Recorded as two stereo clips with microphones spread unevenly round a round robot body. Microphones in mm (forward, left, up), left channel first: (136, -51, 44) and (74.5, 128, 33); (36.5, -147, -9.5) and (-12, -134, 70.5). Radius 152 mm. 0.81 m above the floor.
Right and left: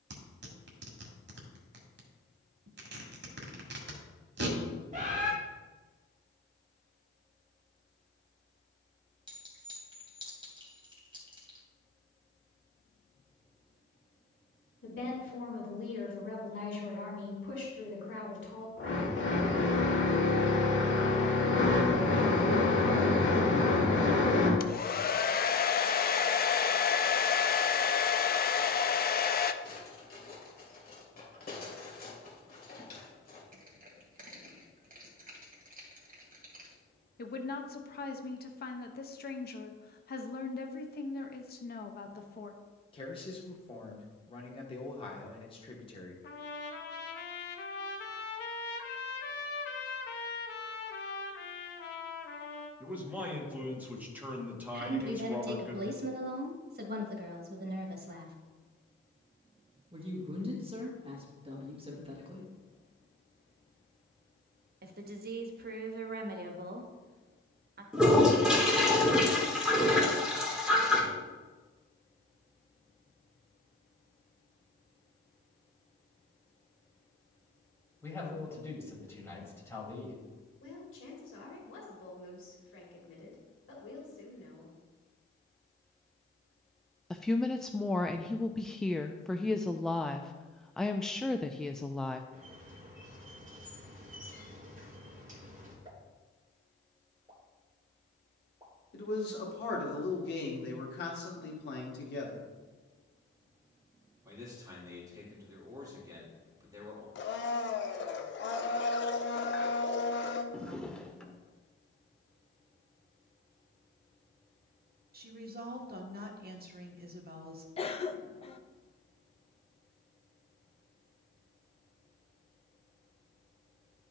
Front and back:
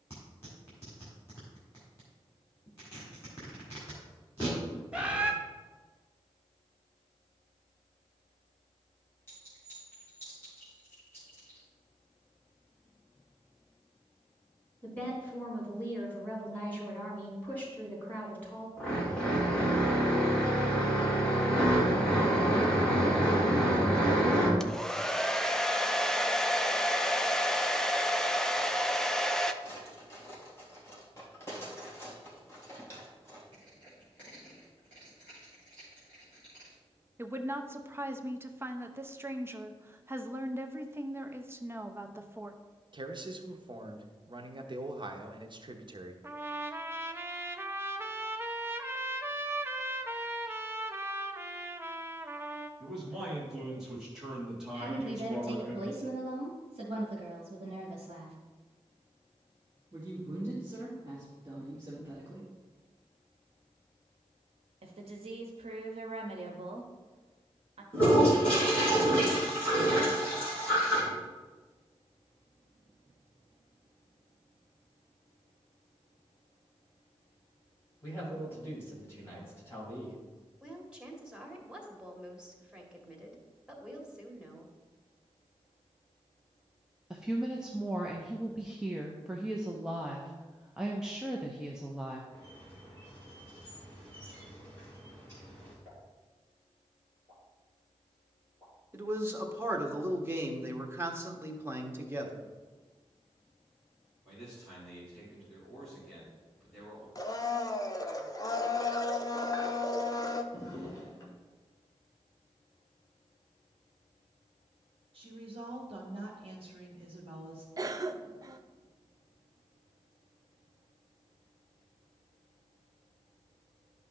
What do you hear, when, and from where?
0.1 s tearing paper: 80° left, 1.6 m
4.9 s a bird: straight behind, 0.6 m
9.3 s a clink: 45° left, 2.5 m
14.8 s a woman speaking: 55° right, 3 m
18.8 s a drill: 55° right, 2.5 m
24.6 s a hair dryer: 30° right, 0.6 m
29.6 s a drawer: 30° right, 2.5 m
33.5 s crushing: 65° left, 2.5 m
37.2 s a woman speaking: 70° right, 0.9 m
42.9 s a man speaking: 125° right, 1.1 m
46.2 s a trumpet: 90° right, 0.7 m
52.8 s a man speaking: 30° left, 1.7 m
54.7 s a woman speaking: 105° left, 1.7 m
59.9 s a man speaking: 55° left, 1.7 m
64.8 s a woman speaking: 145° left, 0.8 m
67.9 s a toilet flushing: 25° left, 2.5 m
78.0 s a man speaking: 5° left, 4 m
80.6 s a woman speaking: 105° right, 2 m
87.1 s a woman speaking: 20° left, 0.5 m
92.3 s a squeak: 60° left, 2.5 m
95.8 s a pop: 40° left, 3 m
98.9 s a man speaking: 105° right, 1.4 m
104.2 s a man speaking: 40° left, 3 m
107.2 s a blender: 45° right, 0.9 m
110.5 s a drawer: 15° left, 1.2 m
115.1 s a woman speaking: 95° left, 1.3 m
117.8 s a cough: 50° right, 0.6 m